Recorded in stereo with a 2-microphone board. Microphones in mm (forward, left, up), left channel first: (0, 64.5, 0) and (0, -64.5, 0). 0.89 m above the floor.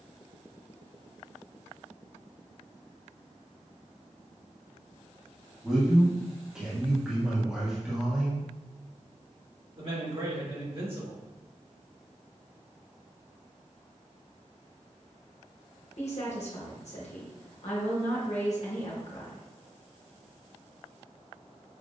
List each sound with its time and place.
5.6 s a man speaking: 5° right (ahead or behind), 0.9 m
9.8 s a man speaking: 50° right (ahead or behind), 1.5 m
16.0 s a woman speaking: 60° left (ahead or behind), 1.1 m